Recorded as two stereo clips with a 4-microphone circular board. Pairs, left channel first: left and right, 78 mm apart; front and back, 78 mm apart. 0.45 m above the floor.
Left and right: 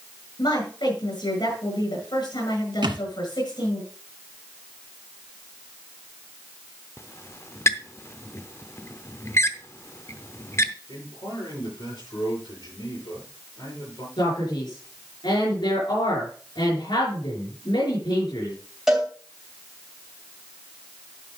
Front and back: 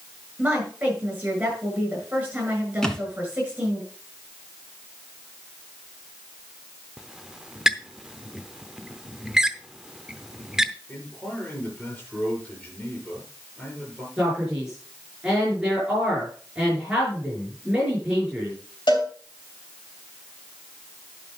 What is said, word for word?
My faith, monsieur, that will be the first time I have done so for sixteen... Inquiring the best road to Geneva, I am advised... Socrates. And there are, and have been, many painters...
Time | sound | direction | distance
0.4 | a woman speaking | 105° left | 7 m
2.8 | a thud | 85° right | 1.8 m
7.0 | a squeak | 100° left | 0.7 m
10.9 | a man speaking | 75° left | 8 m
14.2 | a man speaking | 100° left | 6 m
18.9 | a cowbell | 5° right | 4 m